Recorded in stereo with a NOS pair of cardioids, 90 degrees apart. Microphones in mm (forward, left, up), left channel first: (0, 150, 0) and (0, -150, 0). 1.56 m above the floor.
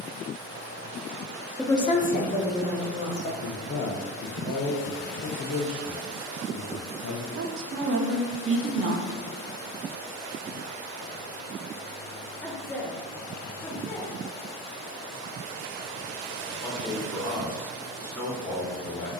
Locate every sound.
1.6 s a woman speaking: straight ahead, 0.5 m; by 3.3 s 45° left, 2 m
3.4 s a man speaking: 45° left, 0.6 m
7.4 s a woman speaking: 45° right, 0.6 m
12.4 s a woman speaking: 10° left, 0.7 m
16.6 s a man speaking: 5° left, 1.0 m